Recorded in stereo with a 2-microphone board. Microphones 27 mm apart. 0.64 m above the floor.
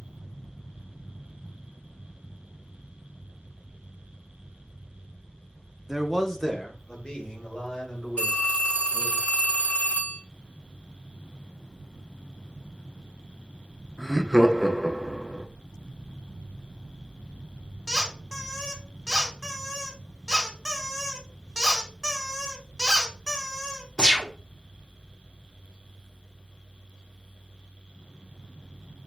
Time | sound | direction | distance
5.9 | a man speaking | 10° right (ahead or behind) | 0.6 m
8.2 | a phone ringing | 60° left (ahead or behind) | 1.3 m
14.0 | laughter | 10° right (ahead or behind) | 0.6 m
17.9 | a squeak | 10° left (ahead or behind) | 1.1 m
24.0 | a gunshot | 30° left (ahead or behind) | 0.7 m